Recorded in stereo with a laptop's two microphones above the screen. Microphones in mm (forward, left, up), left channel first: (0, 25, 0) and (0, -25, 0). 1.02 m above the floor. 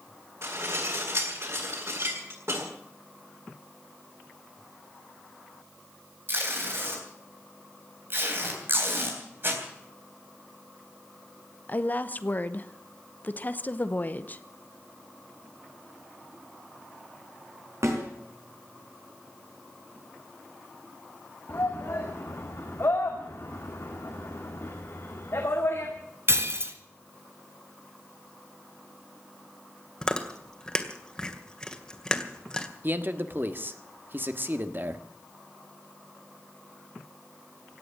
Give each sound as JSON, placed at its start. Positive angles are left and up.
{"t": 0.4, "sound": "dishes clattering", "side_deg": -65, "distance_m": 7.5}
{"t": 6.3, "sound": "tape being pulled", "side_deg": -45, "distance_m": 3.5}
{"t": 11.7, "sound": "a woman speaking", "side_deg": 35, "distance_m": 0.8}
{"t": 17.8, "sound": "a snare drum", "side_deg": -75, "distance_m": 4.5}
{"t": 21.5, "sound": "a shout", "side_deg": 65, "distance_m": 2.0}
{"t": 26.3, "sound": "breaking glass", "side_deg": -55, "distance_m": 1.6}
{"t": 30.0, "sound": "chewing", "side_deg": 15, "distance_m": 2.0}
{"t": 32.8, "sound": "a man speaking", "side_deg": -45, "distance_m": 1.7}